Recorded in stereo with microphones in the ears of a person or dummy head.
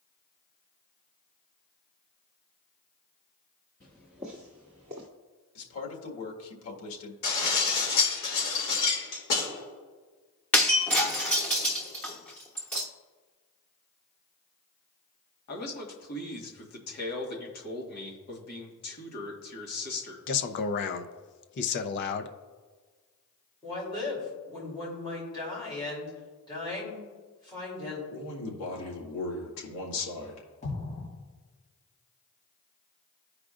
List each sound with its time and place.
3.8 s footsteps: 10° left (ahead or behind), 1.2 m; by 5.1 s 20° right (ahead or behind), 1.2 m
5.5 s a man speaking: 80° left, 1.7 m
7.2 s dishes clattering: 50° left (ahead or behind), 2.5 m
10.5 s breaking glass: 10° left (ahead or behind), 0.8 m
15.5 s a man speaking: 45° left (ahead or behind), 1.7 m
20.3 s a man speaking: 55° left (ahead or behind), 0.7 m
23.6 s a woman speaking: 20° left (ahead or behind), 3 m
28.1 s a man speaking: 75° left (ahead or behind), 2 m
30.6 s an explosion: 35° left (ahead or behind), 2.5 m